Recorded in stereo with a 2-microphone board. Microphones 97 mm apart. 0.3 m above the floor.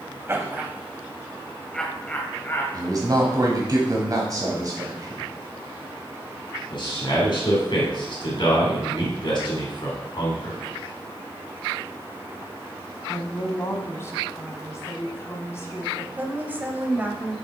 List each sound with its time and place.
0.3 s laughter: 25° right (ahead or behind), 1.4 m; by 2.6 s 25° left (ahead or behind), 1.4 m
2.7 s a man speaking: 40° right (ahead or behind), 1.5 m
6.7 s a man speaking: 55° left (ahead or behind), 3 m
13.1 s a woman speaking: 30° left (ahead or behind), 1.6 m
16.2 s a woman speaking: 20° right (ahead or behind), 1.1 m